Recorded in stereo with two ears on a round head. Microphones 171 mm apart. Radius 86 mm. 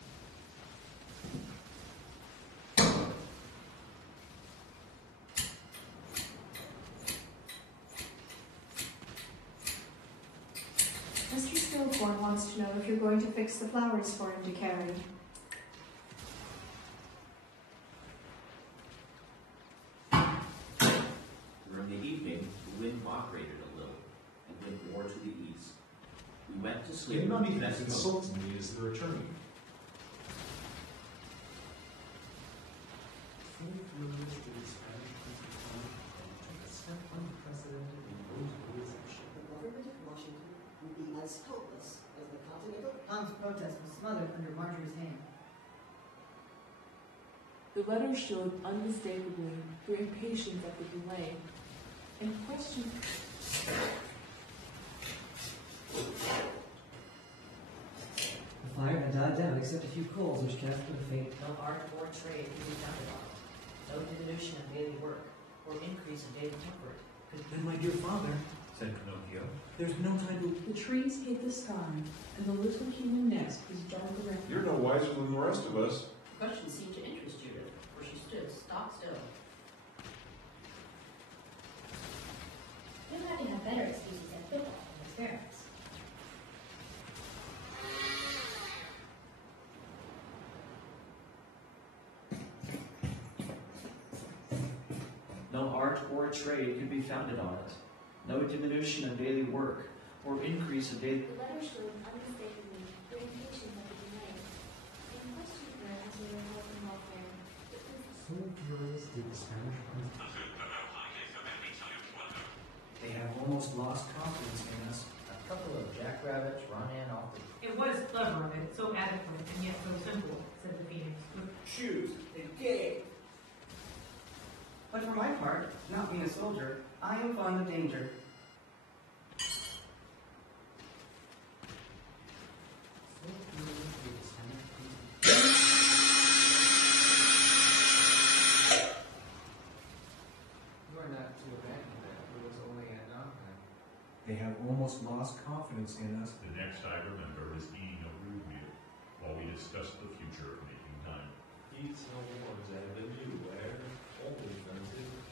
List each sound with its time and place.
1.2 s footsteps: 60° right (ahead or behind), 1.8 m
2.8 s a sliding door: 50° left (ahead or behind), 1.4 m
5.4 s scissors: 55° left (ahead or behind), 1.8 m
11.3 s a woman speaking: 25° left (ahead or behind), 1.1 m
15.3 s dripping: 25° left (ahead or behind), 0.5 m
20.1 s a door slam: 15° right (ahead or behind), 2 m
21.6 s a man speaking: 45° right (ahead or behind), 2.5 m
27.1 s a man speaking: 5° left (ahead or behind), 1.1 m
33.4 s a man speaking: 35° left (ahead or behind), 1.1 m
39.3 s a man speaking: 10° right (ahead or behind), 1.1 m
43.1 s a man speaking: 35° right (ahead or behind), 2.5 m
47.8 s a woman speaking: 15° right (ahead or behind), 0.7 m
53.0 s chopping: 30° left (ahead or behind), 1.4 m
58.6 s a man speaking: 25° right (ahead or behind), 1.9 m
61.4 s a man speaking: 25° right (ahead or behind), 2.0 m
67.5 s a man speaking: 15° left (ahead or behind), 1.2 m
70.7 s a woman speaking: 20° left (ahead or behind), 1.4 m
74.5 s a man speaking: 20° left (ahead or behind), 0.9 m
76.3 s a woman speaking: 55° left (ahead or behind), 1.6 m
83.1 s a woman speaking: 35° right (ahead or behind), 1.5 m
87.6 s a blender: 35° right (ahead or behind), 1.7 m
92.3 s running footsteps: 50° left (ahead or behind), 0.5 m; by 95.4 s 20° right (ahead or behind), 2.5 m
95.5 s a man speaking: 40° left (ahead or behind), 1.6 m
101.3 s a woman speaking: 5° right (ahead or behind), 1.4 m
108.1 s a man speaking: 45° right (ahead or behind), 1.8 m
110.2 s whispering: 5° left (ahead or behind), 1.3 m
113.0 s a man speaking: 40° left (ahead or behind), 1.2 m
115.3 s a man speaking: 15° left (ahead or behind), 1.8 m
117.6 s a woman speaking: 40° right (ahead or behind), 1.8 m
121.7 s a man speaking: 5° right (ahead or behind), 1.3 m
124.9 s a man speaking: 30° right (ahead or behind), 2.5 m
129.4 s dishes clattering: 5° right (ahead or behind), 0.9 m
133.1 s a man speaking: 10° left (ahead or behind), 1.2 m
135.2 s a drill: 45° left (ahead or behind), 0.8 m
140.9 s a man speaking: 15° right (ahead or behind), 1.0 m
144.2 s a man speaking: 45° left (ahead or behind), 1.9 m
146.4 s a man speaking: 40° left (ahead or behind), 1.7 m
151.7 s a man speaking: 35° left (ahead or behind), 1.0 m